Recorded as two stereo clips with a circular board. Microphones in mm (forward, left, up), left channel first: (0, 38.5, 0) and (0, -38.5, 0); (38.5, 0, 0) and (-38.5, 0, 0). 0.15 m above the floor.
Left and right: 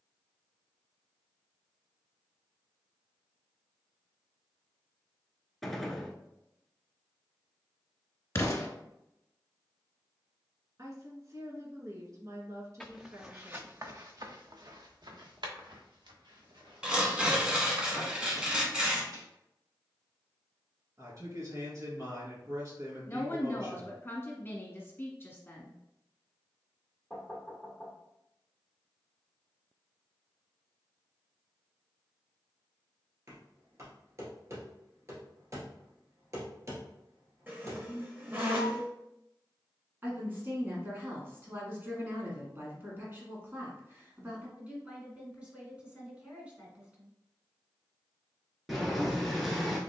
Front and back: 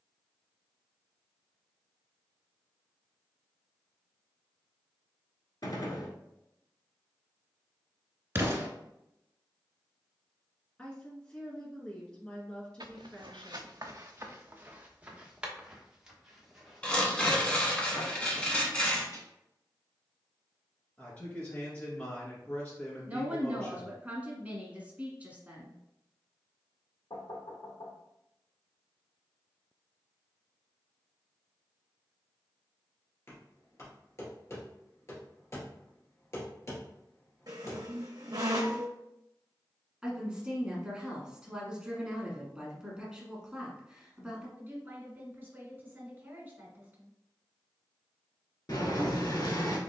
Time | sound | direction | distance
5.6 | a gunshot | 5° left | 0.8 m
8.3 | an explosion | 135° left | 0.9 m
10.8 | a woman speaking | 70° right | 1.7 m
12.8 | footsteps | straight behind | 0.7 m
16.8 | tearing paper | 40° right | 1.2 m
19.1 | a snare drum | 45° right | 2 m
21.0 | a man speaking | 65° right | 2 m
23.1 | a woman speaking | 125° left | 1.2 m
27.1 | knocking | 5° right | 2 m
33.3 | knocking | 45° right | 1.9 m
37.5 | a squeak | 150° right | 1.0 m
40.0 | a woman speaking | 110° right | 1.4 m
44.6 | a woman speaking | 145° right | 1.7 m
48.7 | boiling | 5° left | 1.4 m